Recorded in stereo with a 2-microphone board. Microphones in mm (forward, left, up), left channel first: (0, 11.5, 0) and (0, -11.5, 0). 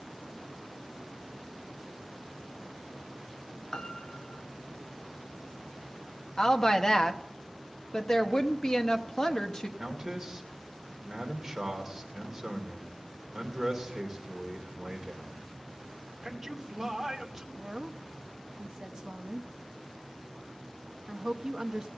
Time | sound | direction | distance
3.7 | a piano | 35° left (ahead or behind) | 0.5 m
6.4 | a woman speaking | 30° left (ahead or behind) | 1.0 m
9.8 | a man speaking | 20° right (ahead or behind) | 2.5 m
16.2 | a man speaking | 20° right (ahead or behind) | 2.5 m
17.6 | a woman speaking | 35° right (ahead or behind) | 0.9 m